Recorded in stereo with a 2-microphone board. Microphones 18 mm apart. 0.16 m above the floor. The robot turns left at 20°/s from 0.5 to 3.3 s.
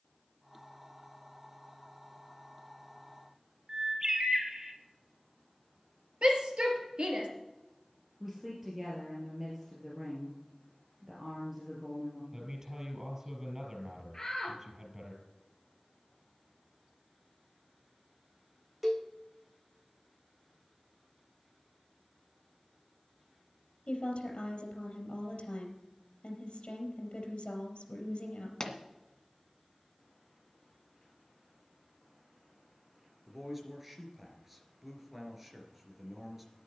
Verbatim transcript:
Mister Penis! We sleep together in the midst of the ring, the arms of the vulnerable. Let me tell you also of another matter, ah! which you had better... He felt her eyes upon him all the time, and his strength and good resolves were oozing out. The boys wore shoe packs, blue flannel shirts with enormous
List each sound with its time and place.
3.7 s a bird: 40° right (ahead or behind), 3 m
6.2 s a shout: 60° right (ahead or behind), 4 m
8.2 s a woman speaking: 15° right (ahead or behind), 3 m
12.3 s a man speaking: 25° right (ahead or behind), 4 m
14.1 s a shout: 20° left (ahead or behind), 2.5 m
18.8 s a cowbell: 15° right (ahead or behind), 1.8 m
23.9 s a woman speaking: 65° left (ahead or behind), 4 m
28.6 s a pop: 30° left (ahead or behind), 1.8 m
33.3 s a man speaking: 10° right (ahead or behind), 3 m